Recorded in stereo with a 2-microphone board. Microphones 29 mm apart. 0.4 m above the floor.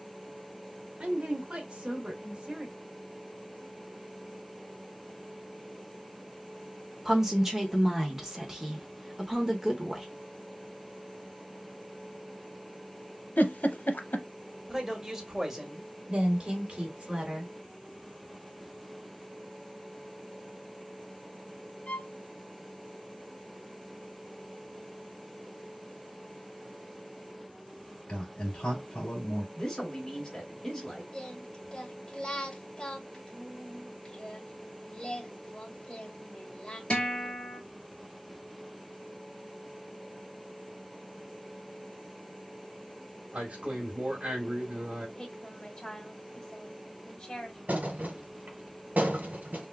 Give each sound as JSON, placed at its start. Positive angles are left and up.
{"t": 1.0, "sound": "a woman speaking", "side_deg": -35, "distance_m": 1.2}
{"t": 7.0, "sound": "a woman speaking", "side_deg": -15, "distance_m": 0.8}
{"t": 13.4, "sound": "a giggle", "side_deg": 85, "distance_m": 0.5}
{"t": 14.7, "sound": "a man speaking", "side_deg": -15, "distance_m": 1.3}
{"t": 16.1, "sound": "a woman speaking", "side_deg": -40, "distance_m": 1.8}
{"t": 21.9, "sound": "a violin", "side_deg": 55, "distance_m": 0.6}
{"t": 28.1, "sound": "a man speaking", "side_deg": 45, "distance_m": 2.0}
{"t": 29.6, "sound": "a man speaking", "side_deg": 20, "distance_m": 2.0}
{"t": 31.1, "sound": "singing", "side_deg": 25, "distance_m": 1.9}
{"t": 36.9, "sound": "a guitar", "side_deg": 40, "distance_m": 1.9}
{"t": 43.3, "sound": "a man speaking", "side_deg": -40, "distance_m": 1.7}
{"t": 45.2, "sound": "a woman speaking", "side_deg": 35, "distance_m": 1.8}
{"t": 47.7, "sound": "a thud", "side_deg": -80, "distance_m": 1.4}